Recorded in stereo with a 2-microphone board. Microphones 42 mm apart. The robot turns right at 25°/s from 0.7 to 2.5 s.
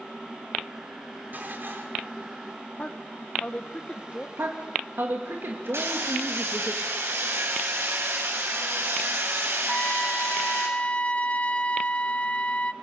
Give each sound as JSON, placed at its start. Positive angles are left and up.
{"t": 1.3, "sound": "dishes clattering", "side_deg": -45, "distance_m": 3.0}
{"t": 2.8, "sound": "a woman speaking", "side_deg": 35, "distance_m": 1.0}
{"t": 4.4, "sound": "a woman speaking", "side_deg": -60, "distance_m": 2.0}
{"t": 5.7, "sound": "hammering", "side_deg": -85, "distance_m": 5.5}
{"t": 9.7, "sound": "a trumpet", "side_deg": 30, "distance_m": 0.7}